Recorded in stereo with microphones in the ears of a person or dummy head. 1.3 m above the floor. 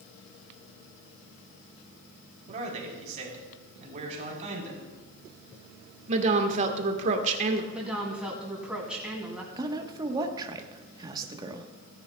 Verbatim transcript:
What are they, he said, and where shall I find them? Madame felt the reproach, and Madame felt the reproach, and the left. Gone out for what tripe? Asked the girl.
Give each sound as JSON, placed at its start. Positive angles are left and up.
{"t": 2.5, "sound": "a man speaking", "side_deg": -45, "distance_m": 3.5}
{"t": 6.1, "sound": "a woman speaking", "side_deg": -45, "distance_m": 1.3}
{"t": 7.7, "sound": "a woman speaking", "side_deg": 0, "distance_m": 2.5}
{"t": 9.6, "sound": "a woman speaking", "side_deg": -25, "distance_m": 1.1}